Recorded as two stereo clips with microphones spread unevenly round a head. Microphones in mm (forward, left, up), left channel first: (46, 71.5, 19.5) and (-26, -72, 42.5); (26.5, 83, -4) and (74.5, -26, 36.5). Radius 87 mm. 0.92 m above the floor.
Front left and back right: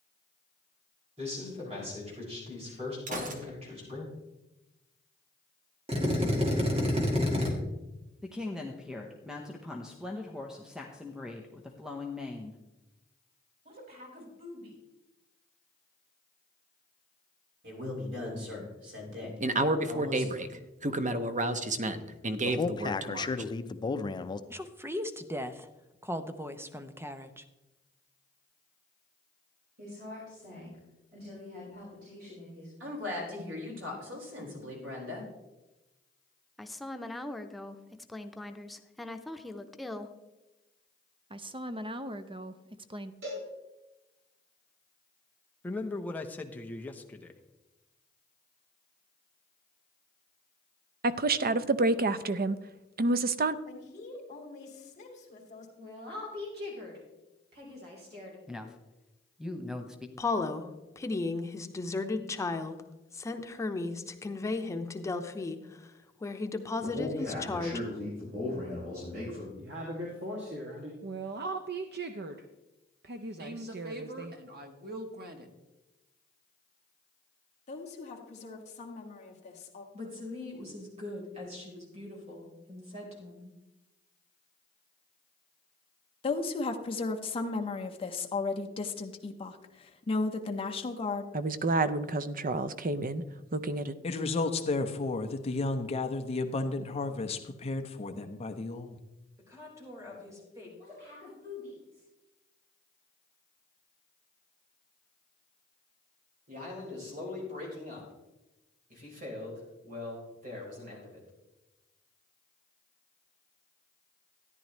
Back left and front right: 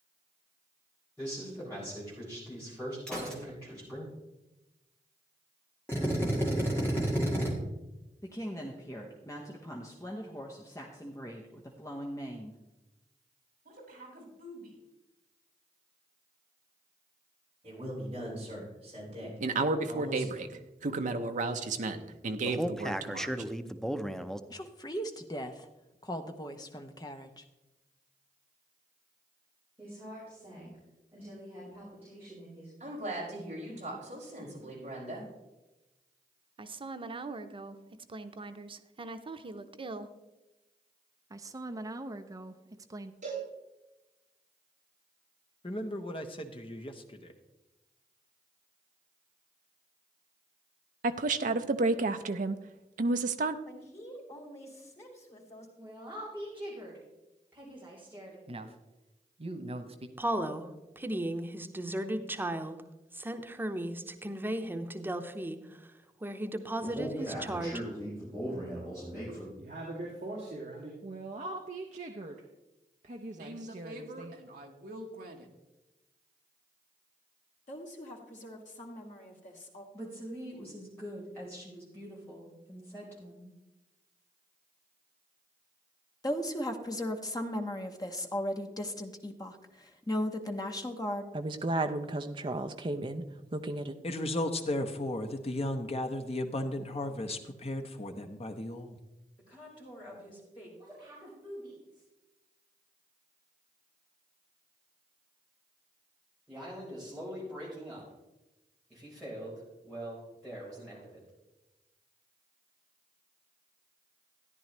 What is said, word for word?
This is the message which these first five pictures bring. The king then appeared, mounted upon a splendid horse of Saxon breed, with a flowing mane. What a pack of booby! It will be done, sir, said Dick. An hour before daybreak, Cucametto aroused his men and gave the whole the pack are sure to leave the bolder animals. "We shall freeze to death," called the voice from the carriage. His heart sank until he had palpitation in his... I'm glad to hear you talk so sensibly, Brenda. I saw him an hour ago, explained Blinders, and I thought he looked ill. I saw him an hour ago, explained... Remember what I said to you yesterday. I pushed out of the break after him, and was astonished... When he only snips with those... Well, I'll be jiggered. Peggy's eyes stared at... Enough. You know the speak. Apollo, pitying his deserted child, sent Hermes to convey him to Delphi, where he deposited his charge. Sure to leave the bolder animals and make for... You have a great force here, honey. Well, I'll be jiggered. Peggy's eyes stared as they... and I will grant it. Those who have preserved some memory of this... All... But Semele was as good as she was beautiful, and said to him... Those who have preserved some memory of this already distant epoch know that the National Guard... I was glad when Cousin Charles came in, looking at it. It results, therefore, that the young gather the abundant harvest prepared for them by the old. The contour of his fate... What a pack of boobies! The island is slowly breaking up. If he failed, well, there was an end of it.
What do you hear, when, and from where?
1.2 s a man speaking: 170° right, 6.5 m
3.1 s a gunshot: 165° right, 1.2 m
5.9 s a drill: 175° right, 1.8 m
8.2 s a woman speaking: 150° left, 0.9 m
13.7 s a woman speaking: 90° right, 5 m
17.6 s a man speaking: 125° right, 5 m
19.4 s a man speaking: 85° right, 0.8 m
22.4 s a man speaking: 65° left, 0.6 m
24.5 s a woman speaking: 165° left, 0.6 m
29.8 s a woman speaking: 150° right, 4 m
32.8 s a woman speaking: 120° right, 4.5 m
36.6 s a woman speaking: 15° right, 0.8 m
41.3 s a woman speaking: 140° right, 0.6 m
43.2 s a cowbell: 115° right, 6.5 m
45.6 s a man speaking: 140° left, 0.9 m
51.0 s a woman speaking: 100° right, 0.5 m
53.6 s a woman speaking: 105° left, 3 m
55.8 s a woman speaking: 150° right, 3 m
58.5 s a man speaking: 25° right, 1.1 m
60.2 s a woman speaking: 25° left, 0.9 m
66.8 s a man speaking: 155° right, 4 m
69.6 s a man speaking: 105° right, 2.5 m
71.0 s a woman speaking: 115° right, 0.6 m
73.3 s a woman speaking: 90° right, 1.4 m
77.7 s a woman speaking: 110° left, 2 m
79.9 s a woman speaking: 170° right, 4 m
86.2 s a woman speaking: 95° left, 0.9 m
91.3 s a woman speaking: 130° right, 0.5 m
94.0 s a woman speaking: 110° left, 1.0 m
99.4 s a woman speaking: 170° left, 4 m
100.8 s a woman speaking: 160° right, 4 m
106.5 s a man speaking: 160° right, 4.5 m
108.9 s a man speaking: 160° right, 4 m